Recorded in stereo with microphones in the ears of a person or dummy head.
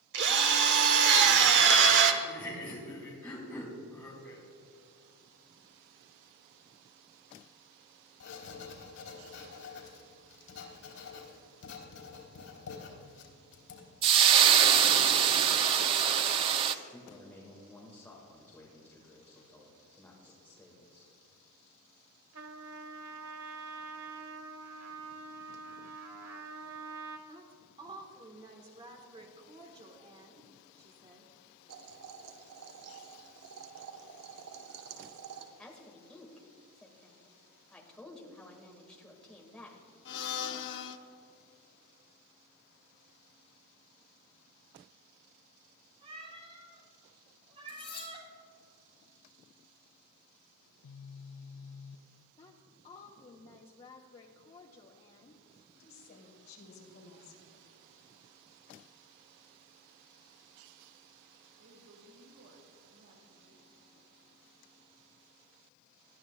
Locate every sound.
0.1 s a drill: 55° right (ahead or behind), 0.9 m
2.2 s laughter: 10° left (ahead or behind), 4.5 m
8.2 s writing: 80° left, 3.5 m
14.0 s frying: 30° right (ahead or behind), 0.6 m
16.9 s a man speaking: 15° left (ahead or behind), 1.9 m
22.3 s a trumpet: 90° right, 1.3 m
27.3 s a woman speaking: 25° right (ahead or behind), 1.4 m
31.7 s boiling: 70° right (ahead or behind), 1.1 m
35.6 s a woman speaking: 10° left (ahead or behind), 1.9 m
40.0 s a blender: 65° left (ahead or behind), 0.8 m
46.0 s a cat meowing: 25° right (ahead or behind), 2.5 m
47.7 s cutlery clinking: 30° left (ahead or behind), 3.5 m
50.6 s a phone buzzing: 70° left (ahead or behind), 0.7 m
52.4 s a woman speaking: 30° left (ahead or behind), 0.9 m
55.7 s a woman speaking: 55° left (ahead or behind), 3.5 m
61.6 s a woman speaking: 85° right, 5 m